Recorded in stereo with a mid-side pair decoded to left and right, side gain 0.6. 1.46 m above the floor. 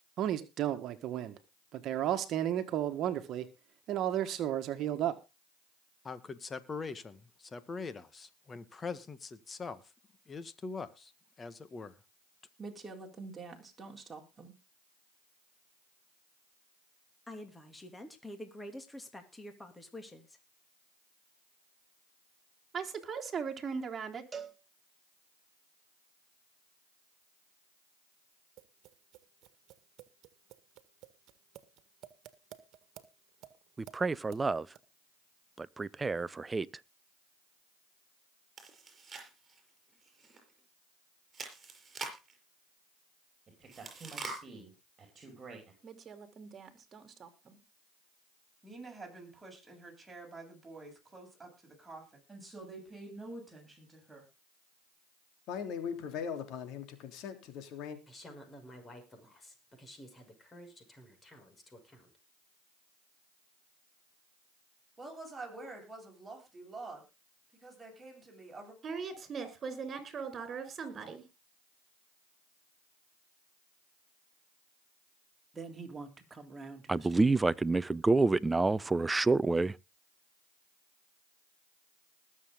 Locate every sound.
0.2 s a man speaking: 55° right, 1.6 m
6.0 s a man speaking: 25° left, 1.6 m
12.6 s a woman speaking: 15° right, 4 m
17.3 s a woman speaking: 10° left, 2.5 m
22.7 s a woman speaking: 30° right, 3.5 m
24.3 s a cowbell: 20° right, 1.8 m
28.6 s tapping: 60° right, 1.7 m
33.8 s a man speaking: 20° right, 0.6 m
38.6 s chewing: 25° right, 5.5 m
43.5 s a man speaking: 30° right, 5.5 m
45.8 s a woman speaking: 35° right, 3 m
48.6 s a woman speaking: 15° right, 7.5 m
52.3 s a woman speaking: 10° right, 8.5 m
55.5 s a man speaking: 65° left, 3.5 m
58.1 s a woman speaking: 25° left, 6 m
65.0 s a woman speaking: 15° right, 9 m
68.8 s a woman speaking: 35° right, 5 m
75.5 s a man speaking: 20° right, 3.5 m
76.9 s a man speaking: 15° right, 0.6 m